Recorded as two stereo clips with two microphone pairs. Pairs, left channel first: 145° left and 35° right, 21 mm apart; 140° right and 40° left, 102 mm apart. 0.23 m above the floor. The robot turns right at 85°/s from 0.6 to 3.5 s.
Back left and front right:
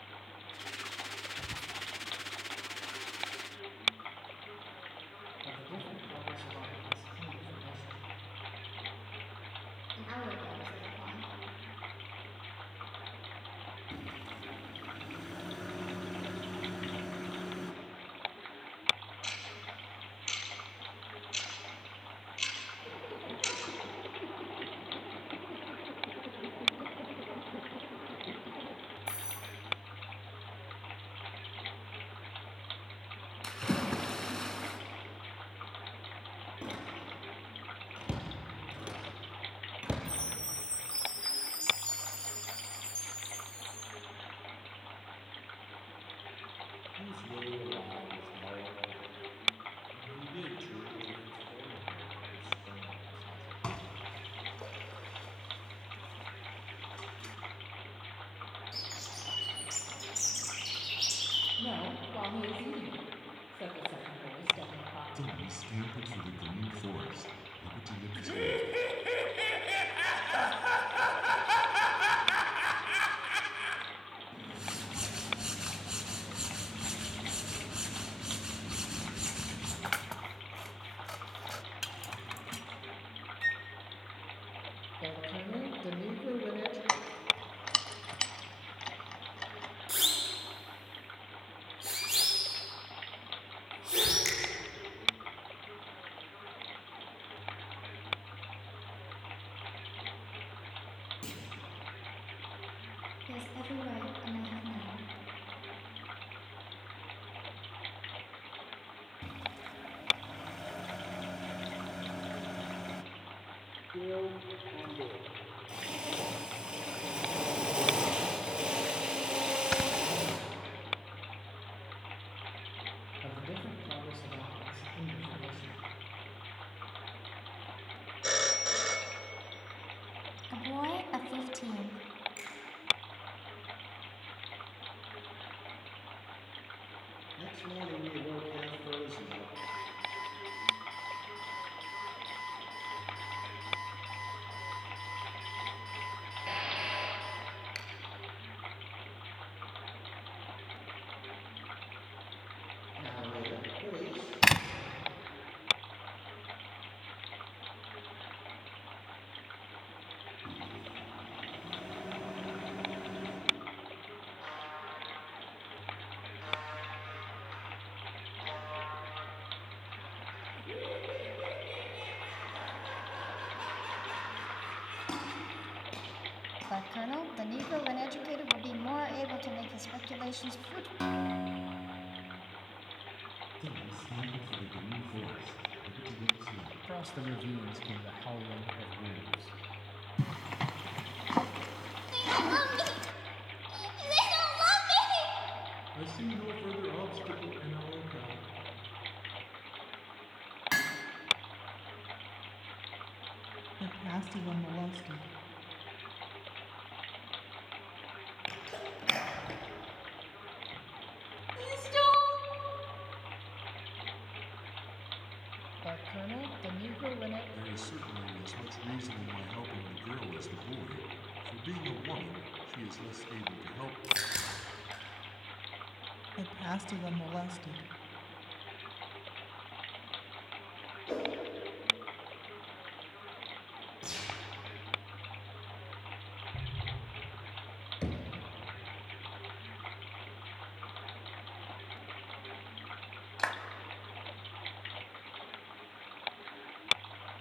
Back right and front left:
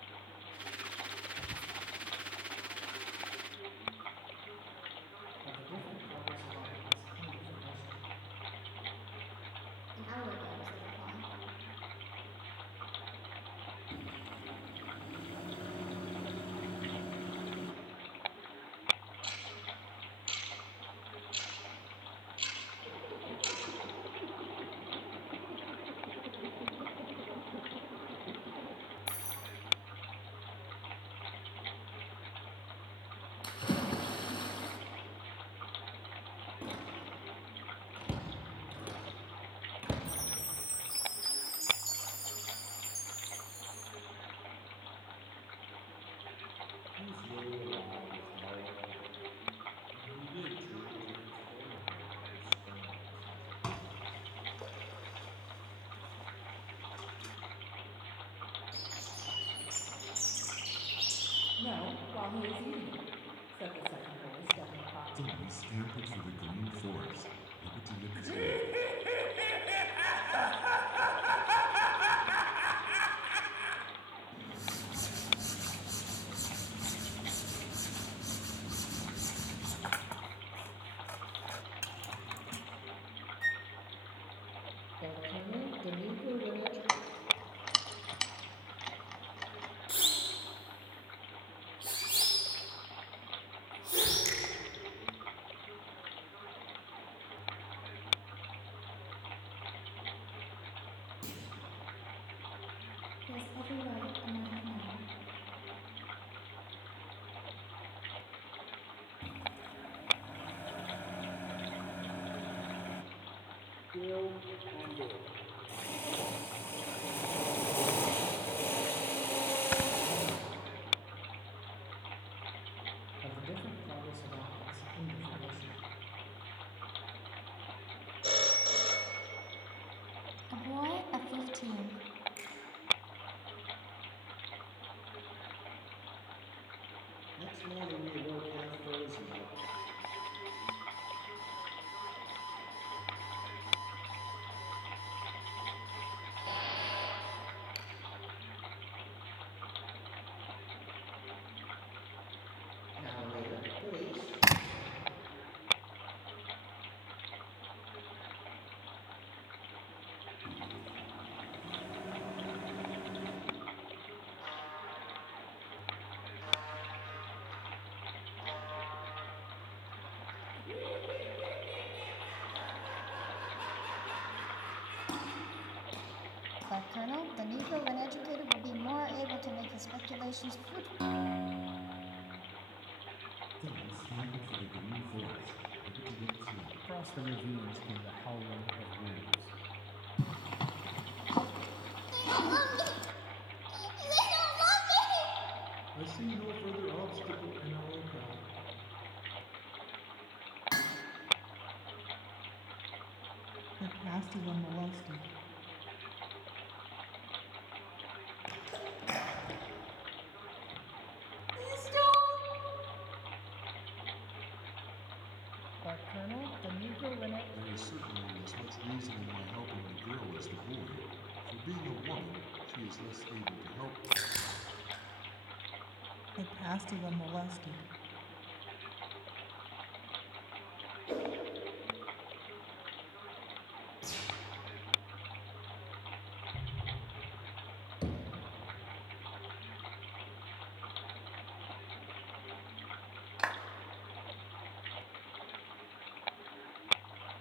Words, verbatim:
No, while he is eating it, said the second boy, stepping across. So he scampered through the green forest, hoping to lift his head. There's every right in my hand now. Still and good. Of the different progress of objects in the formation. A boy of fifteen. Next morning we awoke half frozen. Now later, police. But, Colonel, the Negro, when educated, would be more able to make his speculations fruitful. Then he snaggled for the green forest, looking to get his head. Across the ravines came the howling of wolves. They don't love me! They don't love me! I see no further obstacle in our path. The past is unmolested. But, Colonel, the Negro, when it... There is certainly as much reason in my helping the girl as the boy. For being a woman, she is less able to help. The past is unmolested.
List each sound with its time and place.
1.4 s whispering: 85° left, 1.8 m; by 1.8 s 120° left, 1.8 m
5.4 s a man speaking: 10° left, 6.5 m
10.0 s a woman speaking: 10° right, 9 m
13.9 s a microwave: 140° right, 2.5 m
19.2 s ticking: 75° left, 4 m
22.8 s a zipper: 70° left, 3 m
29.1 s keys jangling: 90° right, 5 m
33.4 s a splash: 165° right, 3 m
36.6 s a door slam: 35° right, 4 m
40.0 s a chime: 135° left, 7.5 m
47.0 s a man speaking: 20° left, 6 m
53.6 s dishes clattering: 140° left, 1.3 m
58.7 s a bird: 55° left, 5.5 m
61.6 s a woman speaking: 150° left, 6 m
65.2 s a man speaking: 80° right, 2.5 m
68.2 s laughter: 55° left, 1.3 m
74.3 s a whoosh: 90° right, 3 m
79.8 s scissors: 150° right, 0.7 m
81.8 s a rattle: 20° left, 1.3 m
83.4 s a flute: 125° left, 0.7 m
85.0 s a woman speaking: 40° left, 4 m
86.9 s keys jangling: 140° left, 0.9 m
89.9 s a siren: 120° right, 5 m; by 94.4 s 90° right, 8.5 m
94.2 s a finger snap: 55° left, 4.5 m
101.2 s a clunk: 95° left, 6 m
103.3 s a woman speaking: 110° right, 6 m
109.2 s a microwave: 165° right, 1.0 m
113.9 s a drill: 70° right, 2.5 m
119.7 s snoring: 175° left, 1.2 m
123.2 s a man speaking: 160° left, 5 m
128.2 s a phone ringing: 35° left, 1.8 m
130.5 s a woman speaking: 30° left, 1.7 m
132.4 s a finger snap: 65° right, 6.5 m
137.4 s a man speaking: 100° left, 3.5 m
139.6 s an alarm clock: 150° right, 6.5 m
146.4 s dishes clattering: straight ahead, 3 m
147.8 s a finger snap: 160° right, 3 m
153.0 s a man speaking: 140° left, 5 m
154.4 s a door slam: 80° left, 0.8 m
160.4 s a microwave: 25° right, 9.5 m
164.4 s a buzzer: 90° right, 9.5 m
170.6 s laughter: 35° right, 7 m
175.1 s a clap: straight behind, 6 m
176.7 s a woman speaking: 65° left, 1.5 m
181.0 s a guitar: 50° left, 1.4 m
183.6 s a man speaking: 25° right, 3 m
186.9 s a man speaking: 100° right, 1.2 m
190.2 s a zipper: 115° right, 0.7 m
192.1 s crying: 85° right, 1.5 m
195.9 s a man speaking: 175° left, 3 m
200.7 s hammering: 115° right, 1.4 m
203.8 s a woman speaking: 55° left, 1.2 m
208.5 s a sneeze: 155° left, 6 m
211.6 s crying: 95° left, 1.1 m
215.8 s a woman speaking: straight behind, 1.1 m
217.5 s a man speaking: 55° left, 2 m
224.0 s a crack: 60° right, 6 m
226.4 s a woman speaking: 35° left, 1.0 m
231.1 s a whoosh: 170° right, 8.5 m
234.0 s a gunshot: 85° right, 9 m
236.5 s an explosion: 30° right, 0.6 m
238.0 s knocking: straight behind, 2.5 m
243.4 s a clap: 110° left, 1.3 m